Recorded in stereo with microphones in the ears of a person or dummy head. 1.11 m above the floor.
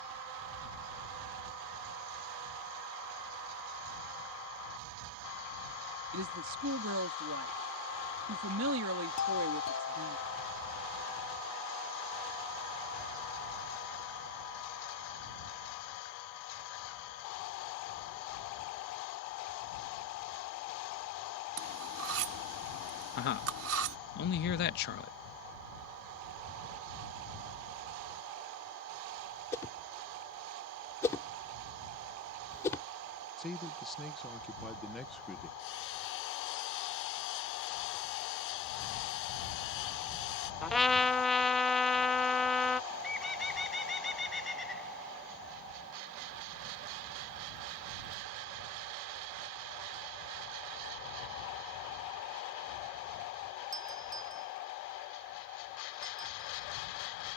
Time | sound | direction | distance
6.1 | a woman speaking | 70° right (ahead or behind) | ?
9.2 | a doorbell | 80° left | ?
21.6 | cutlery clinking | 70° right (ahead or behind) | ?
23.2 | a man speaking | 55° left (ahead or behind) | ?
29.5 | a whoosh | 15° left (ahead or behind) | ?
33.4 | a man speaking | 5° left (ahead or behind) | ?
35.6 | hammering | 70° left (ahead or behind) | ?
40.6 | a trumpet | 5° left (ahead or behind) | ?
42.9 | a bird | 5° left (ahead or behind) | ?
53.7 | a doorbell | 15° right (ahead or behind) | ?